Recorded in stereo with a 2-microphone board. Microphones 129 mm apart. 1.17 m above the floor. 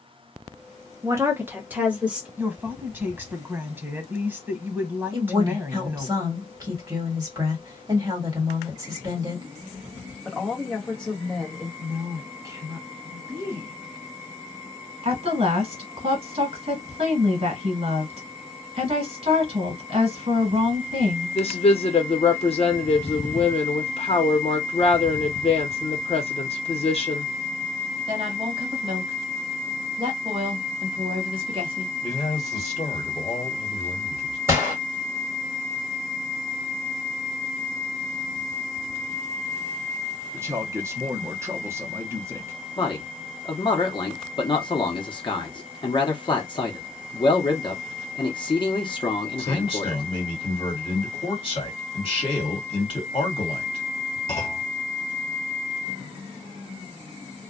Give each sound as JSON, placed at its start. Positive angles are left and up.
{"t": 1.0, "sound": "a woman speaking", "side_deg": -25, "distance_m": 0.8}
{"t": 2.4, "sound": "a woman speaking", "side_deg": -15, "distance_m": 0.6}
{"t": 5.1, "sound": "a woman speaking", "side_deg": -25, "distance_m": 1.4}
{"t": 10.2, "sound": "a woman speaking", "side_deg": 5, "distance_m": 1.1}
{"t": 11.8, "sound": "a woman speaking", "side_deg": -25, "distance_m": 1.6}
{"t": 15.0, "sound": "a woman speaking", "side_deg": -55, "distance_m": 1.0}
{"t": 21.4, "sound": "a woman speaking", "side_deg": 50, "distance_m": 0.9}
{"t": 28.1, "sound": "a woman speaking", "side_deg": -40, "distance_m": 1.1}
{"t": 32.0, "sound": "a man speaking", "side_deg": 30, "distance_m": 1.4}
{"t": 34.5, "sound": "a gunshot", "side_deg": -20, "distance_m": 1.4}
{"t": 40.3, "sound": "a man speaking", "side_deg": -20, "distance_m": 0.8}
{"t": 42.8, "sound": "a man speaking", "side_deg": 35, "distance_m": 0.9}
{"t": 49.4, "sound": "a man speaking", "side_deg": 40, "distance_m": 1.4}
{"t": 54.3, "sound": "a clunk", "side_deg": 35, "distance_m": 1.6}